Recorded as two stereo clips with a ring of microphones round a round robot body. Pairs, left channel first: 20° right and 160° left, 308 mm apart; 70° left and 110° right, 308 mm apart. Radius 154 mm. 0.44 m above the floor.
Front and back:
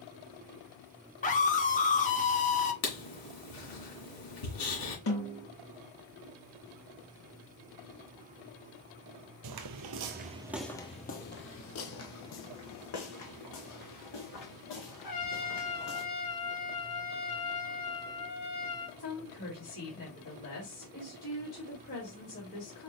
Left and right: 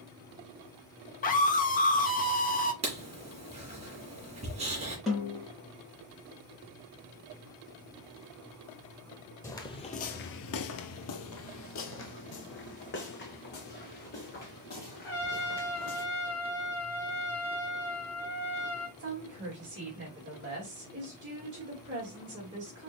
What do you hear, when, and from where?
1.2 s a scream: 25° left, 0.9 m
2.8 s writing: 45° right, 2.5 m
5.1 s a snare drum: 20° right, 3.5 m
9.4 s footsteps: 150° left, 0.7 m; by 16.0 s 5° left, 3 m
15.0 s a trumpet: 15° right, 1.4 m
19.0 s a woman speaking: 60° right, 1.9 m